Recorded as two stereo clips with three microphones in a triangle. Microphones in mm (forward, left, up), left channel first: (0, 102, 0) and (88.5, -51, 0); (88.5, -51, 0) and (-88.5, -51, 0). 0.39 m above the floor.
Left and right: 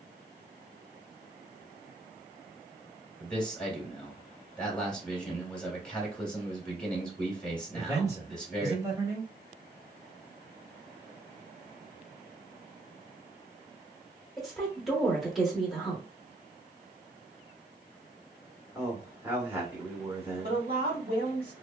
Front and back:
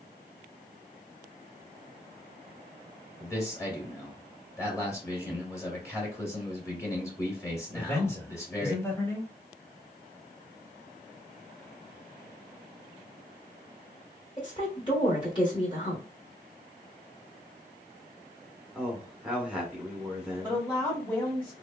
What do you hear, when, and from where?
3.2 s a man speaking: 45° left, 1.3 m
7.8 s a man speaking: 45° right, 1.3 m
14.4 s a woman speaking: 30° left, 1.1 m
18.8 s a man speaking: 105° right, 0.9 m
20.4 s a woman speaking: 75° right, 1.1 m